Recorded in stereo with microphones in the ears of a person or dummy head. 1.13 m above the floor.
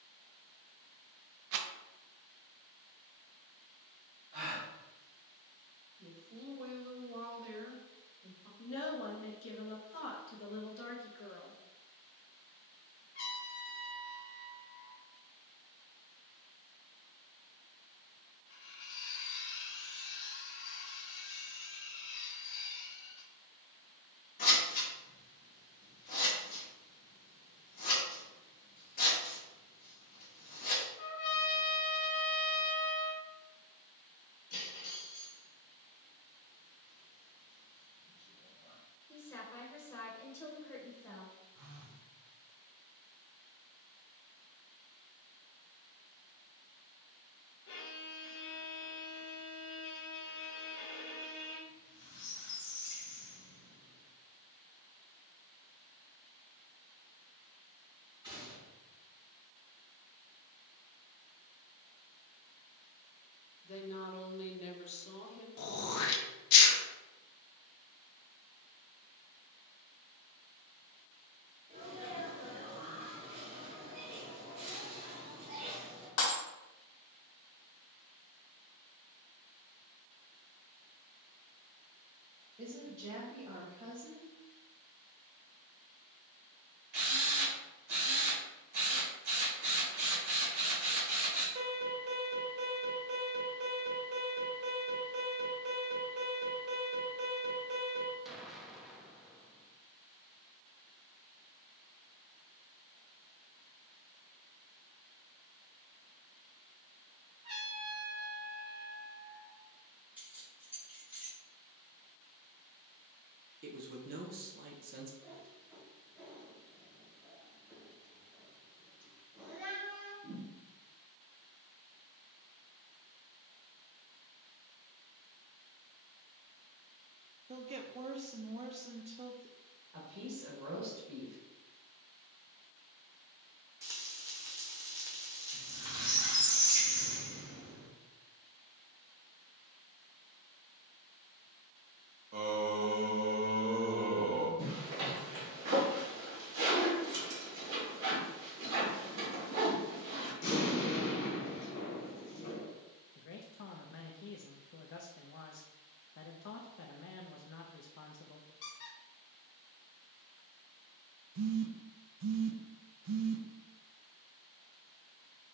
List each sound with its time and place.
1.5 s a rattle: 65° right (ahead or behind), 0.5 m
4.3 s a gasp: 40° right (ahead or behind), 1.6 m
6.0 s a woman speaking: 50° right (ahead or behind), 1.3 m
8.6 s a woman speaking: 60° left (ahead or behind), 1.2 m
13.1 s a trumpet: 85° left, 1.5 m
18.5 s cutlery clinking: 60° left (ahead or behind), 0.8 m
24.4 s scissors: 40° left (ahead or behind), 1.5 m
31.0 s a trumpet: 55° left (ahead or behind), 0.7 m
34.5 s cutlery clinking: 40° left (ahead or behind), 1.8 m
39.1 s a woman speaking: 15° left (ahead or behind), 1.0 m
41.5 s a phone buzzing: 75° right (ahead or behind), 1.4 m
47.7 s a violin: 60° left (ahead or behind), 1.1 m
51.7 s a squeak: 55° left (ahead or behind), 1.8 m
58.2 s a gunshot: 25° right (ahead or behind), 2.0 m
63.6 s a woman speaking: 35° left (ahead or behind), 0.8 m
65.6 s throat clearing: 75° left (ahead or behind), 0.8 m
71.7 s a sneeze: 45° right (ahead or behind), 2 m
76.2 s breaking glass: 55° left (ahead or behind), 1.6 m
82.6 s a woman speaking: 30° right (ahead or behind), 1.2 m
86.9 s a drill: 50° right (ahead or behind), 2 m
91.5 s an alarm: 50° right (ahead or behind), 2 m
98.2 s an explosion: centre (ahead or behind), 0.6 m
107.4 s a trumpet: 30° right (ahead or behind), 1.3 m
110.2 s keys jangling: 10° right (ahead or behind), 1.4 m
113.6 s a man speaking: 40° right (ahead or behind), 0.6 m
115.2 s a cat meowing: 10° right (ahead or behind), 1.9 m
120.2 s a thud: 35° right (ahead or behind), 1.9 m
127.5 s a woman speaking: 30° right (ahead or behind), 0.5 m
129.9 s a woman speaking: 50° right (ahead or behind), 1.5 m
133.8 s frying: 15° right (ahead or behind), 0.6 m
135.5 s a squeak: 25° right (ahead or behind), 0.9 m
142.3 s singing: 45° right (ahead or behind), 0.6 m
144.6 s a zipper: 80° right, 1.9 m
150.4 s an explosion: 50° left (ahead or behind), 1.7 m
153.2 s a man speaking: 65° left (ahead or behind), 0.5 m
158.6 s a squeak: 65° left (ahead or behind), 0.8 m
161.3 s a phone buzzing: 80° right, 0.5 m